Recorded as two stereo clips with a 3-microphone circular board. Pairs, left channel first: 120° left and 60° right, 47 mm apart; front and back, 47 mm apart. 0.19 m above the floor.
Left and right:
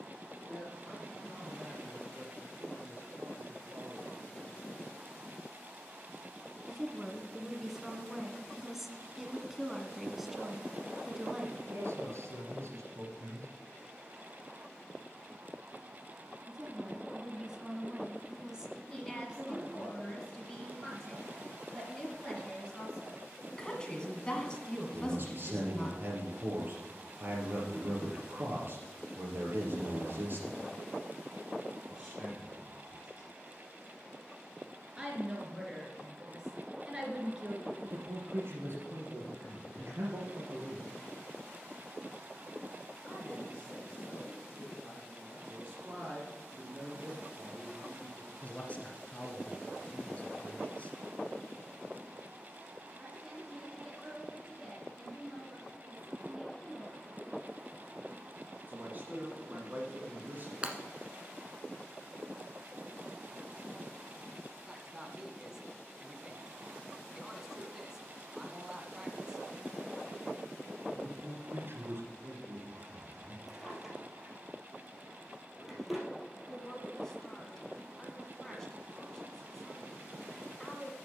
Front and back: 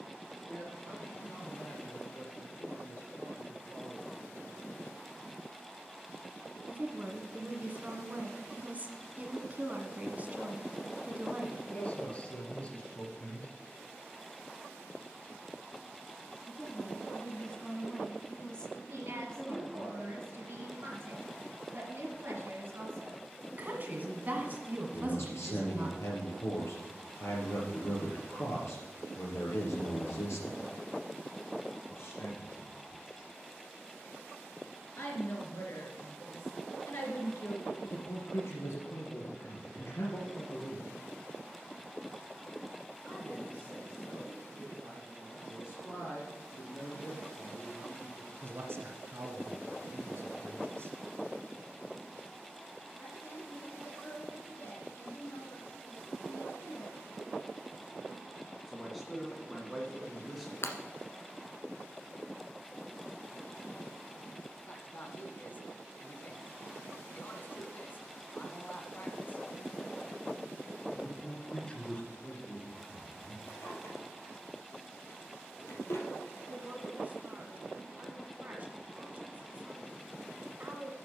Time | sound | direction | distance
0.5 | a man speaking | 65° left | 3.5 m
6.7 | a woman speaking | 140° right | 1.4 m
11.7 | a man speaking | 65° right | 3 m
16.5 | a woman speaking | 15° right | 1.1 m
18.9 | a woman speaking | 165° right | 2.5 m
23.5 | a woman speaking | 175° right | 1.9 m
24.9 | a man speaking | 15° right | 3.5 m
31.9 | a man speaking | 20° left | 2.5 m
35.0 | a woman speaking | 15° left | 3.5 m
37.8 | a man speaking | 25° right | 3.5 m
43.0 | a woman speaking | 55° left | 4 m
45.5 | a man speaking | 25° left | 2.5 m
48.4 | a man speaking | 175° left | 1.8 m
53.0 | a woman speaking | 20° left | 2 m
58.7 | a man speaking | 85° right | 2.0 m
60.6 | breaking glass | 5° left | 1.3 m
64.6 | a man speaking | 10° left | 1.5 m
70.9 | a man speaking | 65° right | 2.5 m
73.5 | a drawer | 25° left | 3 m
76.5 | a woman speaking | 165° right | 1.7 m